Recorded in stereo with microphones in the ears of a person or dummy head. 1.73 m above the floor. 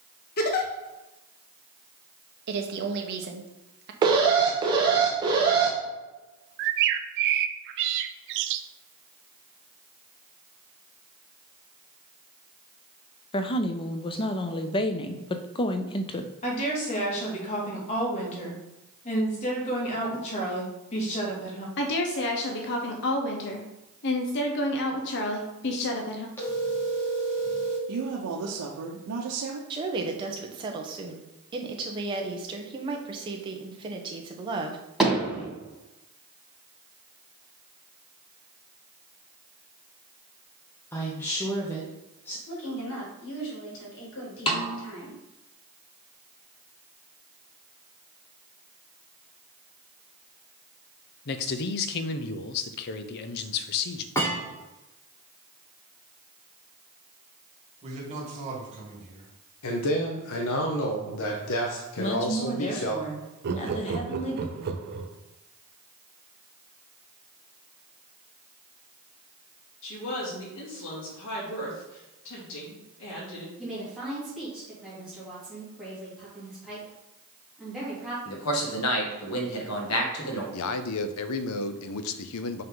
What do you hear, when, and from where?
0.4 s a giggle: 50° left (ahead or behind), 0.9 m
2.5 s a woman speaking: 55° right (ahead or behind), 1.2 m
4.0 s an alarm: 20° right (ahead or behind), 1.0 m
6.6 s a bird: 65° right (ahead or behind), 0.5 m
13.3 s a woman speaking: 30° left (ahead or behind), 0.6 m
16.4 s a woman speaking: 35° left (ahead or behind), 2 m
21.8 s a woman speaking: 60° left (ahead or behind), 0.9 m
26.4 s a phone ringing: 15° left (ahead or behind), 3 m
27.9 s a woman speaking: 85° right, 1.0 m
29.7 s a woman speaking: 25° right (ahead or behind), 1.1 m
35.0 s hammering: centre (ahead or behind), 3.5 m
40.9 s a woman speaking: 15° left (ahead or behind), 1.2 m
42.5 s a woman speaking: 70° left (ahead or behind), 3.5 m
44.5 s a snare drum: 30° left (ahead or behind), 1.4 m
51.2 s a man speaking: 55° left (ahead or behind), 0.6 m
54.1 s a thud: 15° left (ahead or behind), 2 m
57.8 s a man speaking: 35° right (ahead or behind), 3 m
59.6 s a man speaking: 75° left (ahead or behind), 0.9 m
62.0 s a woman speaking: 40° left (ahead or behind), 1.4 m
63.4 s laughter: 55° right (ahead or behind), 0.9 m
69.8 s a woman speaking: 70° left (ahead or behind), 2.5 m
73.6 s a woman speaking: 5° right (ahead or behind), 3 m
78.2 s a man speaking: 80° left, 2.0 m
80.5 s a man speaking: 75° left (ahead or behind), 0.6 m